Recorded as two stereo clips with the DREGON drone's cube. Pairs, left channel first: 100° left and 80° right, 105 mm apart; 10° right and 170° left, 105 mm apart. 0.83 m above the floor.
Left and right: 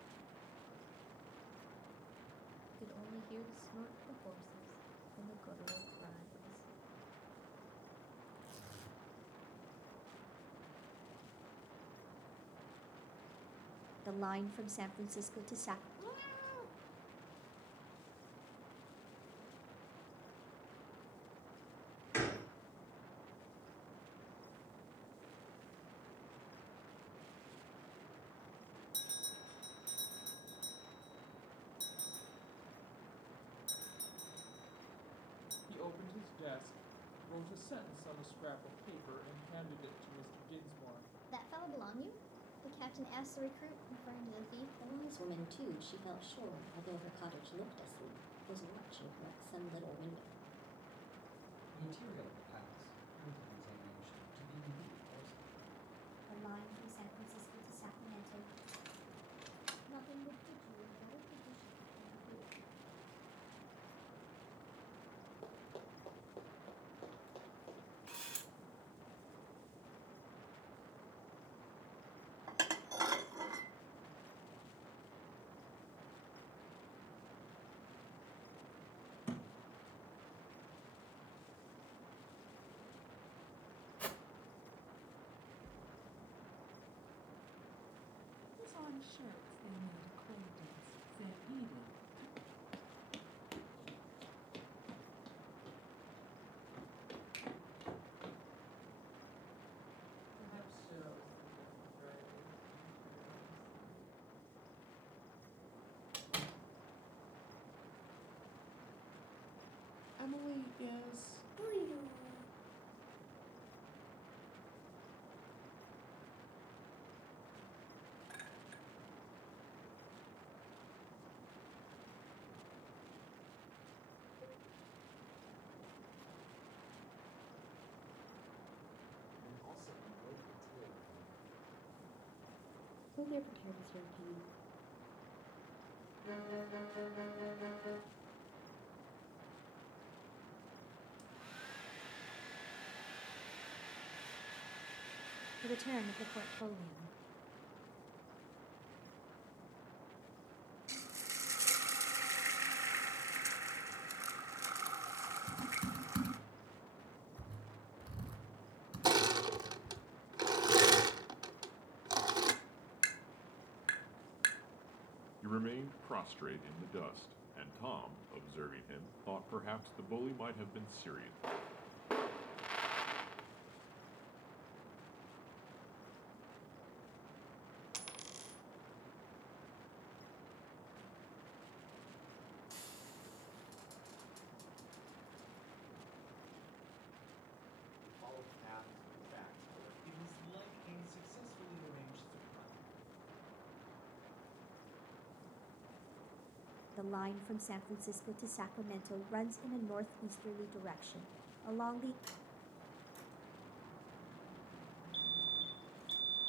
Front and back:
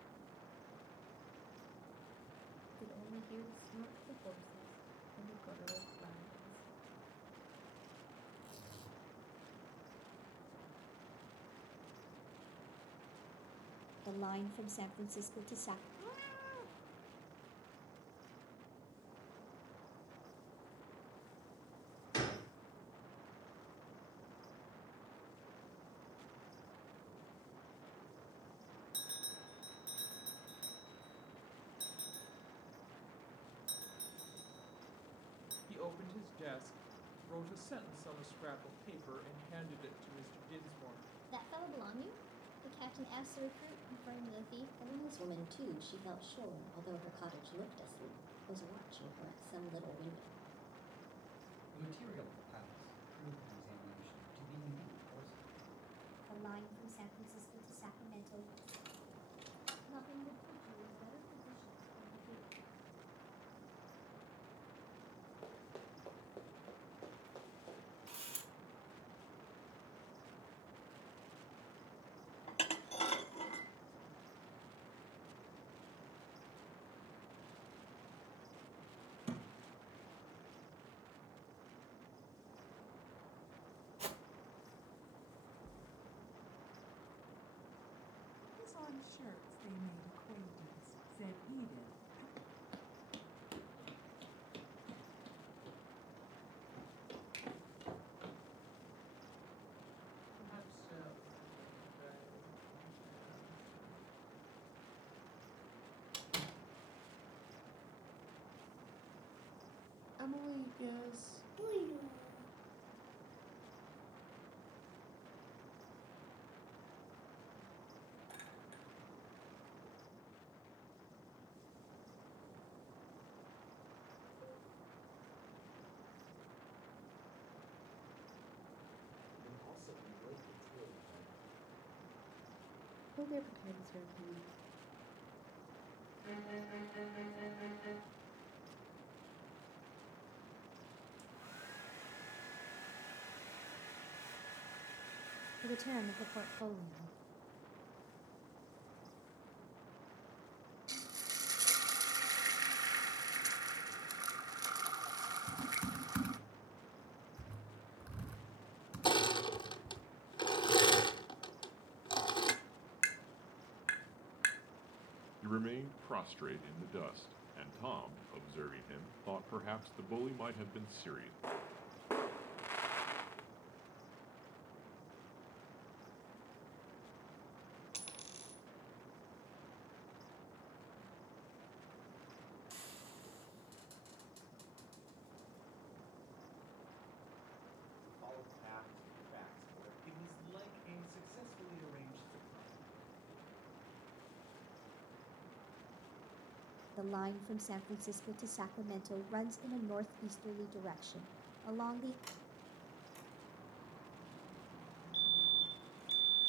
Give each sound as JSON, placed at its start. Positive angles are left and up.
{"t": 2.7, "sound": "a woman speaking", "azimuth_deg": 30, "distance_m": 0.9}
{"t": 5.7, "sound": "cutlery clinking", "azimuth_deg": 50, "distance_m": 1.7}
{"t": 8.3, "sound": "tearing paper", "azimuth_deg": 30, "distance_m": 3.5}
{"t": 14.1, "sound": "a woman speaking", "azimuth_deg": 5, "distance_m": 0.8}
{"t": 16.0, "sound": "a cat meowing", "azimuth_deg": 55, "distance_m": 1.4}
{"t": 22.1, "sound": "a gunshot", "azimuth_deg": 35, "distance_m": 2.0}
{"t": 28.9, "sound": "a bell", "azimuth_deg": 90, "distance_m": 4.0}
{"t": 35.7, "sound": "a woman speaking", "azimuth_deg": 80, "distance_m": 1.8}
{"t": 41.3, "sound": "a woman speaking", "azimuth_deg": 145, "distance_m": 1.2}
{"t": 44.8, "sound": "a woman speaking", "azimuth_deg": 130, "distance_m": 2.0}
{"t": 51.7, "sound": "a man speaking", "azimuth_deg": 95, "distance_m": 4.5}
{"t": 56.3, "sound": "a woman speaking", "azimuth_deg": 85, "distance_m": 5.5}
{"t": 58.6, "sound": "keys jangling", "azimuth_deg": -160, "distance_m": 1.7}
{"t": 59.9, "sound": "a woman speaking", "azimuth_deg": 100, "distance_m": 1.4}
{"t": 62.5, "sound": "a finger snap", "azimuth_deg": 165, "distance_m": 2.0}
{"t": 65.4, "sound": "running footsteps", "azimuth_deg": 80, "distance_m": 2.5}
{"t": 68.1, "sound": "a camera shutter", "azimuth_deg": -175, "distance_m": 2.5}
{"t": 72.5, "sound": "dishes clattering", "azimuth_deg": -20, "distance_m": 1.0}
{"t": 79.3, "sound": "a thud", "azimuth_deg": 170, "distance_m": 3.5}
{"t": 84.0, "sound": "a whoosh", "azimuth_deg": 175, "distance_m": 1.4}
{"t": 85.6, "sound": "a splash", "azimuth_deg": -165, "distance_m": 0.7}
{"t": 88.4, "sound": "a woman speaking", "azimuth_deg": -65, "distance_m": 1.1}
{"t": 92.4, "sound": "footsteps", "azimuth_deg": -165, "distance_m": 0.9}
{"t": 97.3, "sound": "a finger snap", "azimuth_deg": 135, "distance_m": 2.5}
{"t": 100.4, "sound": "a woman speaking", "azimuth_deg": 65, "distance_m": 5.0}
{"t": 106.1, "sound": "a door slam", "azimuth_deg": -155, "distance_m": 2.5}
{"t": 110.2, "sound": "a woman speaking", "azimuth_deg": 125, "distance_m": 1.4}
{"t": 111.6, "sound": "a child speaking", "azimuth_deg": 165, "distance_m": 1.6}
{"t": 118.3, "sound": "a clink", "azimuth_deg": -175, "distance_m": 2.0}
{"t": 124.4, "sound": "a cowbell", "azimuth_deg": 35, "distance_m": 1.1}
{"t": 129.3, "sound": "a man speaking", "azimuth_deg": 160, "distance_m": 4.5}
{"t": 133.2, "sound": "a woman speaking", "azimuth_deg": 115, "distance_m": 1.0}
{"t": 136.2, "sound": "a violin", "azimuth_deg": 70, "distance_m": 5.0}
{"t": 141.2, "sound": "a hair dryer", "azimuth_deg": 25, "distance_m": 0.7}
{"t": 145.6, "sound": "a woman speaking", "azimuth_deg": -160, "distance_m": 0.9}
{"t": 150.9, "sound": "frying", "azimuth_deg": -135, "distance_m": 0.6}
{"t": 155.5, "sound": "typing on a keyboard", "azimuth_deg": -120, "distance_m": 1.7}
{"t": 159.1, "sound": "crushing", "azimuth_deg": -35, "distance_m": 0.7}
{"t": 162.5, "sound": "tapping", "azimuth_deg": 55, "distance_m": 1.3}
{"t": 165.4, "sound": "a man speaking", "azimuth_deg": 120, "distance_m": 0.8}
{"t": 171.4, "sound": "a pop", "azimuth_deg": 35, "distance_m": 0.6}
{"t": 177.9, "sound": "a dropped coin", "azimuth_deg": 5, "distance_m": 1.7}
{"t": 182.7, "sound": "frying", "azimuth_deg": 150, "distance_m": 2.5}
{"t": 188.0, "sound": "a man speaking", "azimuth_deg": 150, "distance_m": 3.0}
{"t": 190.1, "sound": "a man speaking", "azimuth_deg": 95, "distance_m": 3.5}
{"t": 197.0, "sound": "a woman speaking", "azimuth_deg": 155, "distance_m": 0.7}
{"t": 202.2, "sound": "a sliding door", "azimuth_deg": 80, "distance_m": 6.0}
{"t": 205.1, "sound": "a fire alarm", "azimuth_deg": 95, "distance_m": 3.5}